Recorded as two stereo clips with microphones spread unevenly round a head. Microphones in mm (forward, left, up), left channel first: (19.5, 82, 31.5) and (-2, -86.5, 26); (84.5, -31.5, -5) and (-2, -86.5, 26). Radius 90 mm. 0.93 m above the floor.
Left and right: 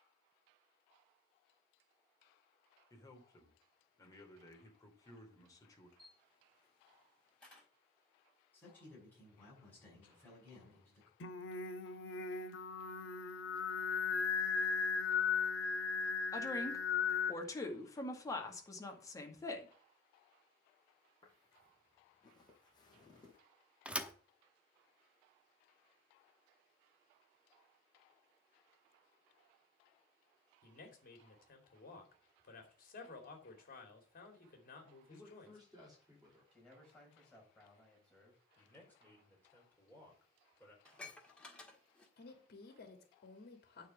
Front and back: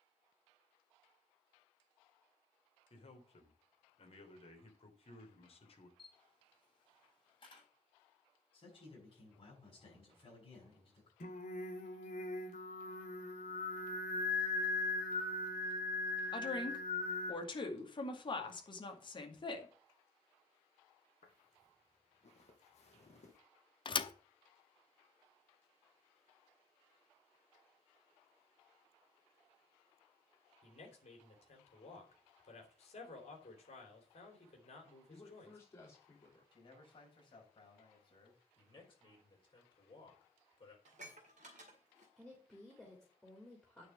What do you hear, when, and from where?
2.9 s a man speaking: 10° left, 3 m
6.0 s a camera shutter: straight ahead, 6.5 m
8.5 s a man speaking: straight ahead, 6 m
11.2 s singing: 65° left, 1.2 m
16.3 s a woman speaking: 10° left, 2 m
21.2 s footsteps: 20° left, 2 m; by 23.4 s 15° left, 3 m
23.9 s a thud: 15° right, 0.8 m
30.6 s a man speaking: 45° left, 3 m
35.1 s a man speaking: 10° right, 3.5 m
36.5 s a man speaking: straight ahead, 6.5 m
38.6 s a man speaking: straight ahead, 4.5 m
40.9 s dishes clattering: 165° left, 1.5 m
42.2 s a woman speaking: 120° left, 1.6 m